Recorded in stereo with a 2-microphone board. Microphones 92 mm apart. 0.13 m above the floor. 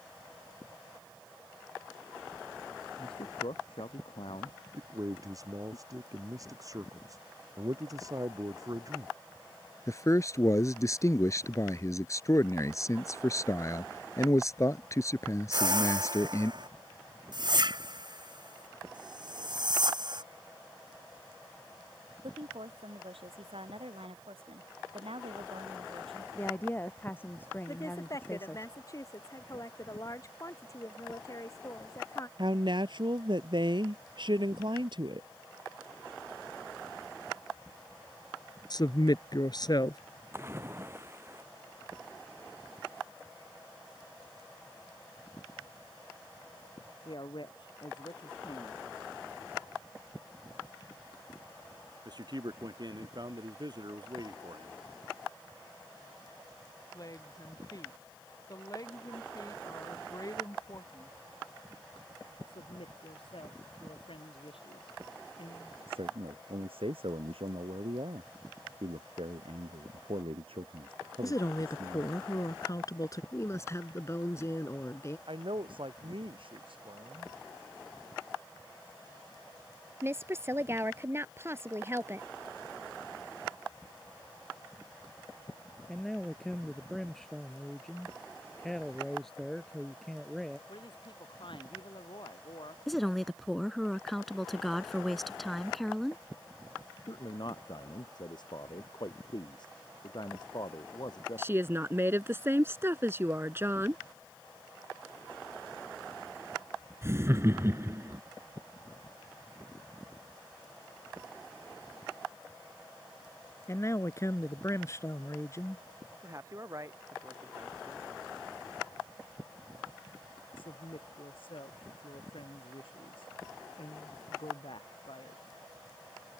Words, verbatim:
Mister Truck shouted clown, waved his small stick in mystic circles, and went to the sideboard for a drink. The first was distinguished by his extraordinary sense for style, and was thought to surpass his master in Looking forth from the bushes, he saw another line of horsemen, but now they were going in the direction. The idea of passing spring the disaffected of Massachusetts had collected a large quantity of military stores at times. How natural that they should incline to it. Submit yourself. We are rich, as rich as kings. Mister Kubert went in and found that his visitor was waiting for him. Legs and feet. The legs and feet are of great importance. Submit yourself to a king's wishes. Mm. Certainly. Only say so and we shall know where we are. He looked very angry. The poor lady choked him. Is it only the poor who are accountable to... We must have the bones in or... I know it's like me, she explained. Miss Priscilla Gower could not possibly help it. And now we come to the Brimstone region. Cattle raised there till you can't rest. What are these people crying? Viva le Roy, or... Is it only the poor who are accountable to God for waste of time, Carolyn? Certainly not, Diamond, said his father, quite pleased. For Diamond's father was a just... She is not made of the same stuff as you are, John. And now we come to the Brimstone region. Perhaps you are right. Submit yourself to your friend's wishes and go back by it.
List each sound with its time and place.
3.0 s a man speaking: 75° left (ahead or behind); by 5.8 s 80° left
4.8 s a man speaking: 40° right (ahead or behind)
9.9 s a man speaking: 35° left (ahead or behind)
15.5 s a whoosh: 55° right (ahead or behind)
22.2 s a woman speaking: 85° right
26.4 s a woman speaking: 20° left (ahead or behind)
27.7 s a woman speaking: 40° left (ahead or behind)
32.4 s a woman speaking: 60° right (ahead or behind)
38.7 s a woman speaking: 50° left (ahead or behind)
40.3 s a splash: 30° right (ahead or behind)
47.0 s a woman speaking: 55° left (ahead or behind)
52.0 s a man speaking: 50° right (ahead or behind)
56.9 s a woman speaking: 40° left (ahead or behind)
62.5 s a woman speaking: 70° left (ahead or behind)
65.9 s a man speaking: 80° right
71.2 s a woman speaking: 40° left (ahead or behind)
73.3 s a woman speaking: 30° left (ahead or behind)
75.3 s a man speaking: 70° right (ahead or behind)
80.0 s a woman speaking: 30° right (ahead or behind)
85.9 s a man speaking: 5° left (ahead or behind)
90.7 s a woman speaking: 60° left (ahead or behind)
92.9 s a woman speaking: centre (ahead or behind)
97.1 s a man speaking: 55° left (ahead or behind)
101.4 s a woman speaking: 25° right (ahead or behind)
107.0 s laughter: 30° right (ahead or behind)
113.7 s a man speaking: 30° left (ahead or behind)
116.2 s a man speaking: 35° right (ahead or behind)
120.6 s a woman speaking: 65° left (ahead or behind)